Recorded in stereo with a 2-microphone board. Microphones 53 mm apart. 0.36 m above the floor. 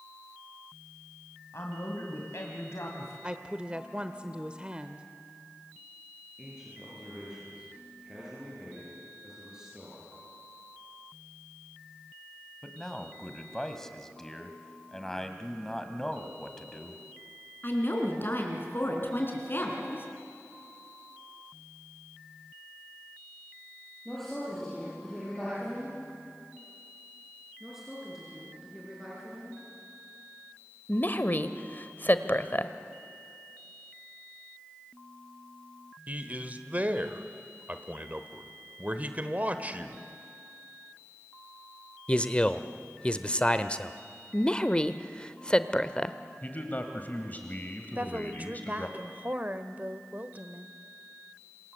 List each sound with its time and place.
1.5 s a man speaking: 60° left (ahead or behind), 3 m
3.2 s a woman speaking: 20° right (ahead or behind), 0.9 m
6.4 s a man speaking: 10° right (ahead or behind), 8 m
12.6 s a man speaking: 10° left (ahead or behind), 2 m
17.6 s a woman speaking: 40° left (ahead or behind), 4.5 m
24.1 s a woman speaking: 10° left (ahead or behind), 9.5 m
27.6 s a woman speaking: 5° right (ahead or behind), 5.5 m
30.9 s a woman speaking: 40° left (ahead or behind), 1.2 m
36.1 s a man speaking: 30° right (ahead or behind), 1.4 m
42.1 s a man speaking: 20° left (ahead or behind), 0.9 m
44.3 s a woman speaking: 20° left (ahead or behind), 0.8 m
46.4 s a man speaking: 35° left (ahead or behind), 1.8 m
47.9 s a woman speaking: 30° right (ahead or behind), 1.2 m